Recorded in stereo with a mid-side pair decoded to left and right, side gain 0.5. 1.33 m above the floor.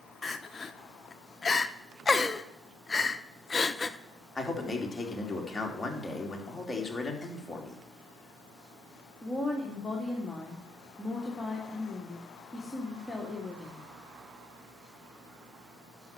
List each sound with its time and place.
0.2 s crying: 25° left, 0.9 m
4.4 s a man speaking: 10° left, 3 m
9.2 s a woman speaking: 10° left, 2.5 m